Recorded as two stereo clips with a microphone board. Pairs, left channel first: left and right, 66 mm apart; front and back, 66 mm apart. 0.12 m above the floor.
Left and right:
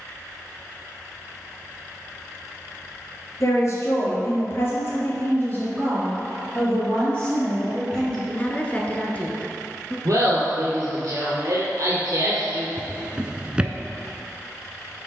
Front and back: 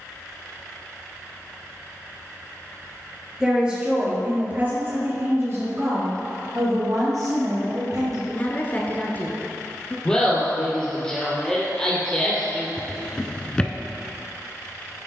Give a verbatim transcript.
There is joy in the presence of the angels of God over one sinner that repented. Another affected on E. Well, ladies and gentlemen, I guess you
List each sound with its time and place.
3.4 s a woman speaking: 105° left, 2.5 m; by 8.2 s 170° left, 4 m
8.3 s a woman speaking: 40° left, 1.3 m
10.1 s laughter: 80° right, 2.5 m
12.8 s a drawer: 50° right, 0.6 m